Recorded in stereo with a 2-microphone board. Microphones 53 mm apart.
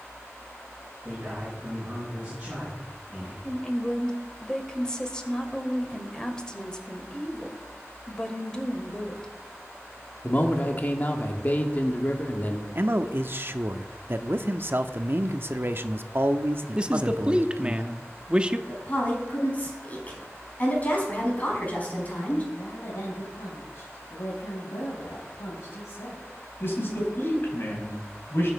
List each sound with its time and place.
1.0 s a man speaking: 20° right (ahead or behind), 7 m
3.4 s a woman speaking: 15° left (ahead or behind), 2 m
10.2 s a man speaking: 35° left (ahead or behind), 1.4 m
12.8 s a man speaking: 45° right (ahead or behind), 0.8 m
16.8 s a man speaking: 20° right (ahead or behind), 0.8 m
18.7 s a woman speaking: 30° left (ahead or behind), 4.5 m
22.5 s a woman speaking: 75° left (ahead or behind), 3.5 m
26.6 s a man speaking: 50° left (ahead or behind), 4.5 m